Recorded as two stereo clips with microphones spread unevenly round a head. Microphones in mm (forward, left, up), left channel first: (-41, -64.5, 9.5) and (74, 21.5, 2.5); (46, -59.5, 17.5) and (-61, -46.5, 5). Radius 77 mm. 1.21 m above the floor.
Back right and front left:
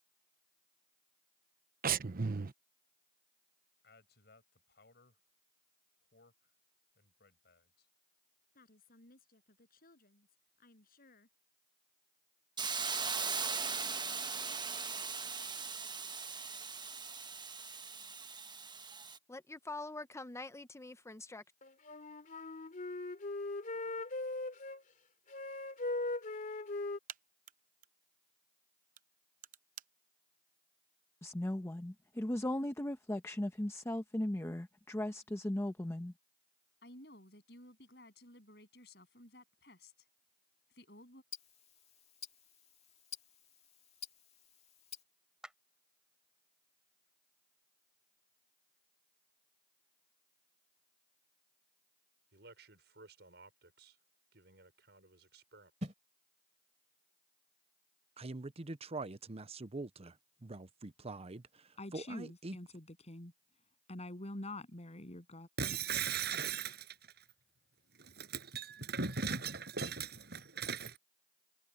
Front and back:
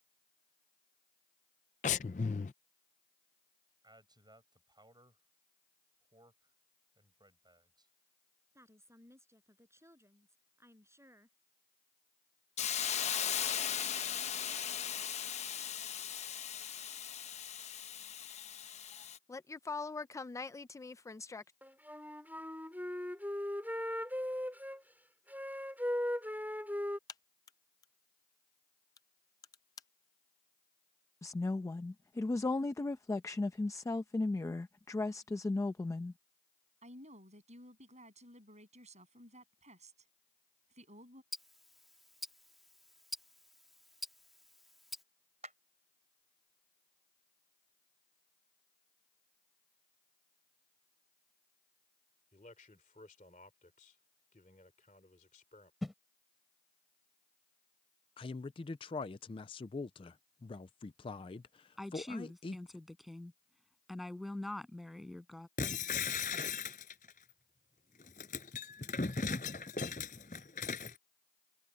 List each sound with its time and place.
1.8 s breathing: 20° left
3.8 s a man speaking: 135° right
8.6 s a woman speaking: 120° right
12.6 s a hiss: 25° right
19.3 s a woman speaking: 70° right
21.6 s a flute: 110° right
27.1 s a crack: 55° left
31.2 s a woman speaking: 70° right
36.8 s a woman speaking: 170° right
41.3 s ticking: 95° right
45.4 s a clap: 125° left
52.3 s a man speaking: 35° left
55.8 s a whoosh: 80° left
58.2 s a man speaking: 20° left
61.8 s a woman speaking: 100° right
65.6 s breaking glass: 25° left